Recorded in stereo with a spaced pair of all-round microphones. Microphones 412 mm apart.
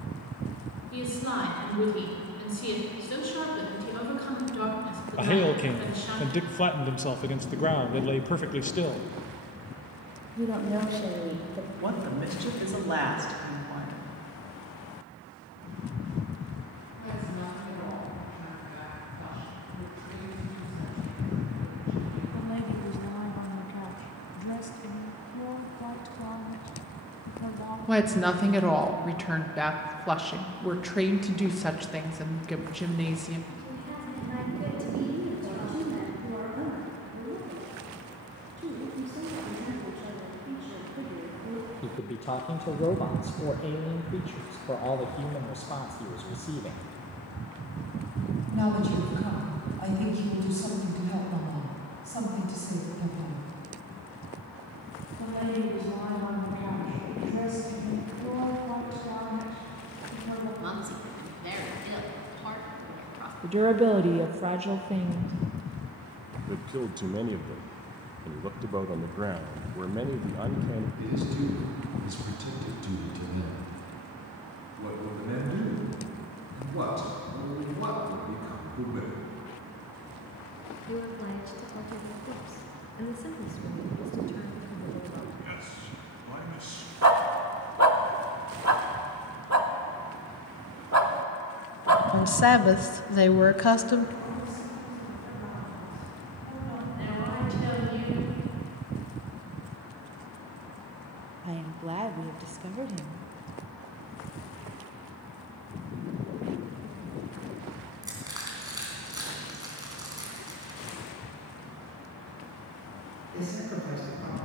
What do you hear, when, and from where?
0.9 s a woman speaking: 35° left (ahead or behind), 3 m
5.2 s a man speaking: 20° left (ahead or behind), 0.8 m
10.4 s a woman speaking: 10° right (ahead or behind), 1.6 m
11.8 s a woman speaking: 85° right, 2.5 m
17.0 s a woman speaking: 40° left (ahead or behind), 6 m
22.3 s a woman speaking: 60° left (ahead or behind), 0.9 m
27.9 s a woman speaking: centre (ahead or behind), 1.3 m
33.5 s a woman speaking: 20° right (ahead or behind), 5 m
34.9 s a woman speaking: 25° right (ahead or behind), 2 m
41.8 s a man speaking: 15° left (ahead or behind), 0.8 m
48.5 s a woman speaking: 75° right (ahead or behind), 5.5 m
55.2 s a woman speaking: 60° left (ahead or behind), 2.5 m
60.6 s a woman speaking: 45° right (ahead or behind), 2 m
63.4 s a woman speaking: 15° right (ahead or behind), 0.6 m
66.5 s a man speaking: 10° right (ahead or behind), 0.7 m
71.0 s a man speaking: 55° right (ahead or behind), 3.5 m
74.8 s a man speaking: 40° right (ahead or behind), 2.5 m
80.9 s a woman speaking: 30° left (ahead or behind), 1.5 m
85.4 s a man speaking: 55° right (ahead or behind), 2 m
87.0 s a dog barking: 40° right (ahead or behind), 1.1 m
92.1 s a woman speaking: 65° left (ahead or behind), 0.6 m
94.2 s a woman speaking: 80° left, 8 m
96.9 s a woman speaking: 55° left (ahead or behind), 5.5 m
101.4 s a woman speaking: 15° right (ahead or behind), 0.6 m
108.0 s crushing: 10° right (ahead or behind), 3 m
113.3 s a man speaking: 35° right (ahead or behind), 8 m